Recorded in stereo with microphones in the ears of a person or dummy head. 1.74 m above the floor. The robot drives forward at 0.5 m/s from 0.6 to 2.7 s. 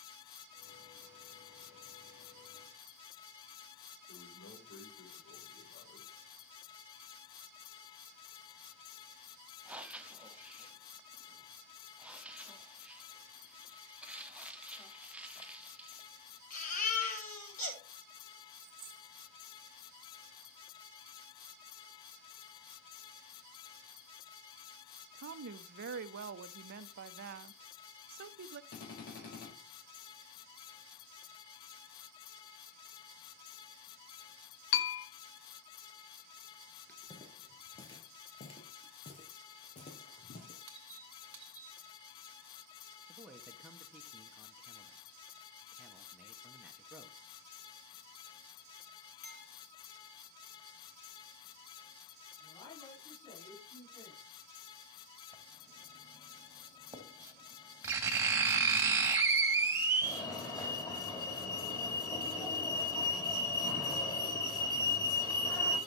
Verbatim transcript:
There was no great difficulty about it. Tom knew very well what he meant by that, so he looked. The boys had come to Peking on camel camels made from the magic rope. Well, I'd like to say a few things.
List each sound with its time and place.
4.1 s a man speaking: 65° left (ahead or behind), 6.5 m
9.7 s breathing: 10° right (ahead or behind), 0.9 m
16.5 s a baby crying: 45° left (ahead or behind), 6 m
18.6 s a dropped coin: 35° right (ahead or behind), 1.9 m
25.1 s a woman speaking: 60° right (ahead or behind), 0.6 m
28.7 s a drill: 60° left (ahead or behind), 4.5 m
34.7 s a bell: 65° left (ahead or behind), 0.8 m
36.9 s footsteps: 10° left (ahead or behind), 1.9 m; by 40.6 s 50° left (ahead or behind), 3.5 m
40.7 s a squeak: 10° right (ahead or behind), 3 m
43.1 s a man speaking: 5° right (ahead or behind), 0.8 m
49.2 s a clink: 15° left (ahead or behind), 4.5 m
52.4 s a woman speaking: 25° left (ahead or behind), 5.5 m
55.3 s writing: 15° right (ahead or behind), 2 m
60.0 s a fire alarm: 20° left (ahead or behind), 3 m